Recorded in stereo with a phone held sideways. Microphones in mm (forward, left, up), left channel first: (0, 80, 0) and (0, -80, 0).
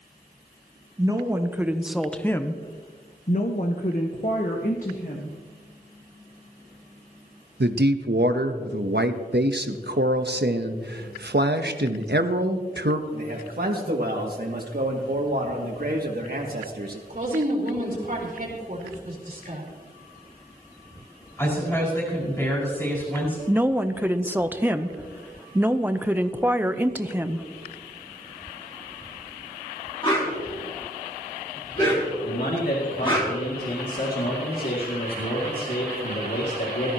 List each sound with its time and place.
1.0 s a woman speaking: 20° right (ahead or behind), 1.2 m; by 5.4 s 50° left (ahead or behind), 1.9 m
7.6 s a man speaking: 85° right, 0.8 m
13.1 s a man speaking: 65° right (ahead or behind), 2.0 m
17.1 s a woman speaking: 55° right (ahead or behind), 3.5 m
21.4 s a woman speaking: 15° left (ahead or behind), 5 m
23.5 s a woman speaking: 10° right (ahead or behind), 0.6 m
30.0 s a whoosh: 30° left (ahead or behind), 4 m
32.2 s a man speaking: 65° left (ahead or behind), 2 m